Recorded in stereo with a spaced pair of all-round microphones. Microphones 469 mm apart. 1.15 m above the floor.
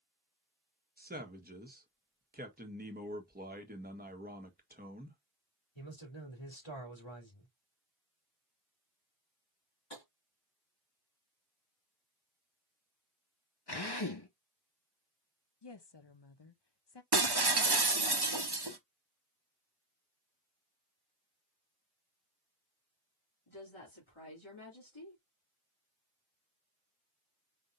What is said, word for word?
"Savages," Captain Nemo replied in an ironic tone. He must have known that his star was rising. "Yes," said her mother. Sa Does that surprise your Majesty?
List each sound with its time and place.
1.0 s a man speaking: 20° right (ahead or behind), 1.3 m
5.8 s a man speaking: 85° left, 3 m
9.9 s tapping: 75° left (ahead or behind), 3.5 m
13.7 s a drill: 55° left (ahead or behind), 1.2 m
15.6 s a woman speaking: 60° left (ahead or behind), 0.8 m
17.1 s breaking glass: 55° right (ahead or behind), 1.0 m
23.5 s a woman speaking: 85° left, 2.5 m